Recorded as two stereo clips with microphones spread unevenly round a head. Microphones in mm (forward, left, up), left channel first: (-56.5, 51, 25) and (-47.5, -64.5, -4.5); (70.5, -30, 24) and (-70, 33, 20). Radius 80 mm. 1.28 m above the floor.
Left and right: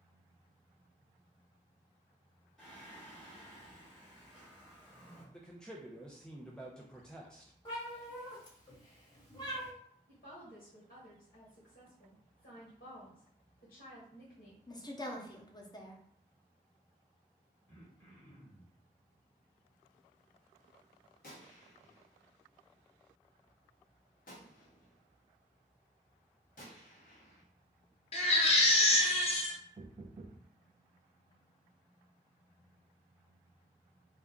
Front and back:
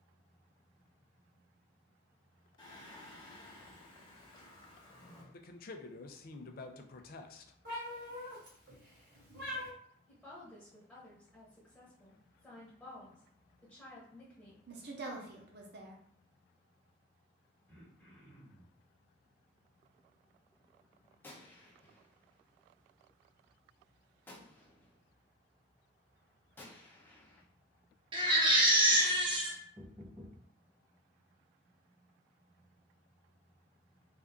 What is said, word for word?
The contributors seemed about to protest. He followed this with others as successful. Signed Boggs, the child nicknamed Mister Delafield was there.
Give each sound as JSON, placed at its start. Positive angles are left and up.
{"t": 2.6, "sound": "singing", "azimuth_deg": 30, "distance_m": 1.2}
{"t": 5.3, "sound": "a man speaking", "azimuth_deg": 10, "distance_m": 0.5}
{"t": 7.7, "sound": "a cat meowing", "azimuth_deg": 135, "distance_m": 1.8}
{"t": 10.1, "sound": "a woman speaking", "azimuth_deg": 65, "distance_m": 1.3}
{"t": 14.7, "sound": "a woman speaking", "azimuth_deg": 155, "distance_m": 1.0}
{"t": 17.7, "sound": "throat clearing", "azimuth_deg": 55, "distance_m": 1.2}
{"t": 21.2, "sound": "a gunshot", "azimuth_deg": 55, "distance_m": 0.8}
{"t": 28.1, "sound": "a baby crying", "azimuth_deg": 95, "distance_m": 0.7}
{"t": 29.8, "sound": "knocking", "azimuth_deg": -135, "distance_m": 0.5}